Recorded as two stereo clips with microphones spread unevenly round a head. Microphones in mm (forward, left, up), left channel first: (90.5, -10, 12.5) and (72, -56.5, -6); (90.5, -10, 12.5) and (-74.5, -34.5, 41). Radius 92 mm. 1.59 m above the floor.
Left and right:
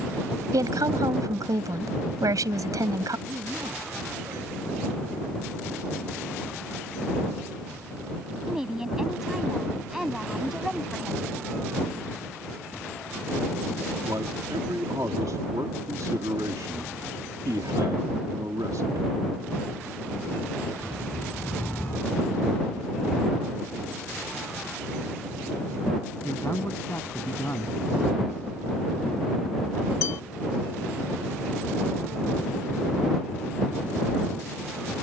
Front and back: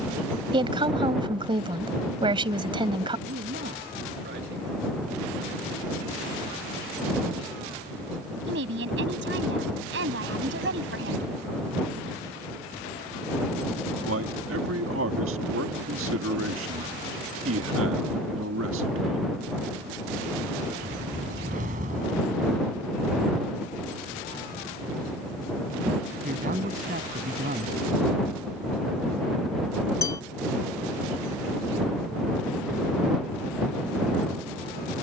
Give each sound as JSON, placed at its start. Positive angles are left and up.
{"t": 0.5, "sound": "a woman speaking", "azimuth_deg": -110}
{"t": 3.3, "sound": "a man speaking", "azimuth_deg": -145}
{"t": 8.5, "sound": "a woman speaking", "azimuth_deg": 160}
{"t": 14.1, "sound": "a man speaking", "azimuth_deg": -175}
{"t": 20.8, "sound": "a whoosh", "azimuth_deg": 140}
{"t": 26.2, "sound": "a man speaking", "azimuth_deg": 140}
{"t": 30.0, "sound": "a bell", "azimuth_deg": 85}